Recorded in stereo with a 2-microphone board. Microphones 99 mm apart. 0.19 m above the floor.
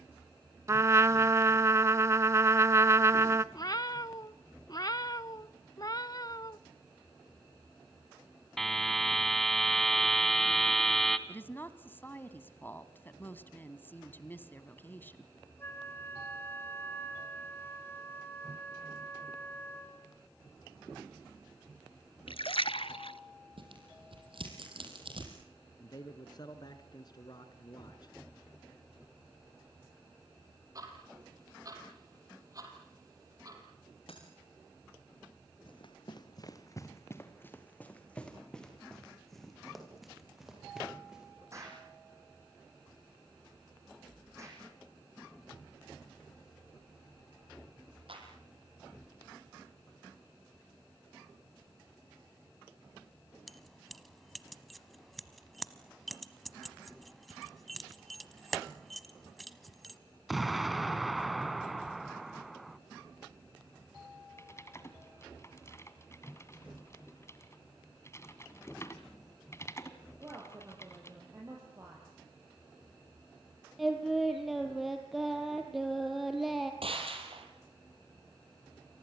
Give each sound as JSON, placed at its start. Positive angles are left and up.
{"t": 0.7, "sound": "a trumpet", "side_deg": -30, "distance_m": 0.6}
{"t": 3.5, "sound": "a cat meowing", "side_deg": 45, "distance_m": 0.6}
{"t": 8.6, "sound": "a buzzer", "side_deg": 5, "distance_m": 1.1}
{"t": 11.3, "sound": "a woman speaking", "side_deg": 20, "distance_m": 1.4}
{"t": 15.6, "sound": "a flute", "side_deg": 25, "distance_m": 1.6}
{"t": 22.3, "sound": "a splash", "side_deg": 75, "distance_m": 0.7}
{"t": 23.6, "sound": "tearing paper", "side_deg": -65, "distance_m": 4.5}
{"t": 25.8, "sound": "a man speaking", "side_deg": 50, "distance_m": 2.0}
{"t": 30.8, "sound": "ticking", "side_deg": -40, "distance_m": 4.0}
{"t": 34.1, "sound": "breaking glass", "side_deg": 75, "distance_m": 6.0}
{"t": 35.7, "sound": "running footsteps", "side_deg": 60, "distance_m": 3.0}
{"t": 41.5, "sound": "an explosion", "side_deg": -30, "distance_m": 7.0}
{"t": 48.1, "sound": "a clap", "side_deg": -70, "distance_m": 5.5}
{"t": 53.5, "sound": "keys jangling", "side_deg": 0, "distance_m": 1.1}
{"t": 60.3, "sound": "an explosion", "side_deg": 0, "distance_m": 1.0}
{"t": 64.4, "sound": "typing on a keyboard", "side_deg": 30, "distance_m": 1.8}
{"t": 70.2, "sound": "a woman speaking", "side_deg": -30, "distance_m": 5.5}
{"t": 73.8, "sound": "singing", "side_deg": 0, "distance_m": 3.0}
{"t": 76.8, "sound": "a gunshot", "side_deg": -80, "distance_m": 4.0}